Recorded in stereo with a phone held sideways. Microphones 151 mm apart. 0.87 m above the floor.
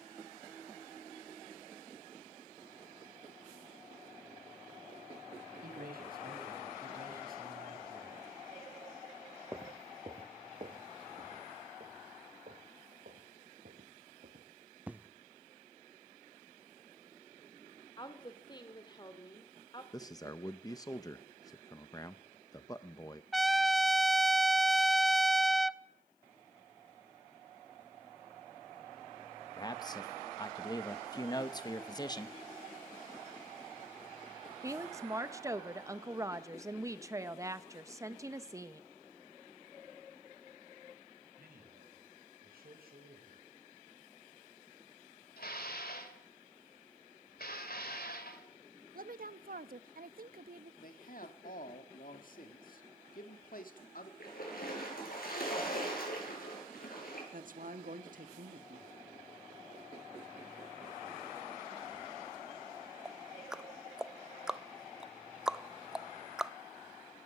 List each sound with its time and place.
5.6 s a man speaking: 75° right (ahead or behind), 5.5 m
9.5 s footsteps: 15° right (ahead or behind), 0.8 m; by 14.5 s 70° right (ahead or behind), 3.5 m
14.9 s an explosion: 10° right (ahead or behind), 0.5 m
18.0 s a woman speaking: 30° left (ahead or behind), 2.5 m
19.9 s a man speaking: 25° left (ahead or behind), 0.9 m
23.3 s a trumpet: centre (ahead or behind), 0.5 m
29.6 s a man speaking: 25° left (ahead or behind), 1.3 m
34.6 s a woman speaking: 20° right (ahead or behind), 1.1 m
41.4 s a man speaking: 80° right, 5.5 m
45.4 s dishes clattering: 85° left, 2.5 m
49.0 s a woman speaking: 70° right (ahead or behind), 0.8 m
50.8 s a man speaking: 65° left (ahead or behind), 2.5 m
54.2 s a splash: 75° left (ahead or behind), 9 m
57.3 s a man speaking: 65° right (ahead or behind), 1.7 m
63.0 s ticking: 5° right (ahead or behind), 0.6 m